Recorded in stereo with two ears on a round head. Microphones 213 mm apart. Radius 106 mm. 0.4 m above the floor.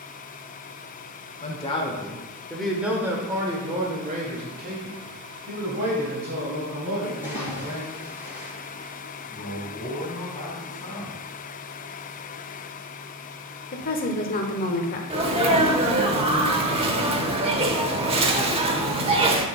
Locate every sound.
1.4 s a man speaking: 30° left (ahead or behind), 1.6 m; by 7.9 s 65° right (ahead or behind), 3.5 m
7.2 s a splash: 10° right (ahead or behind), 3.5 m
9.3 s a man speaking: 15° left (ahead or behind), 3.5 m
13.7 s a woman speaking: 40° left (ahead or behind), 1.1 m
15.1 s a sneeze: 25° right (ahead or behind), 1.0 m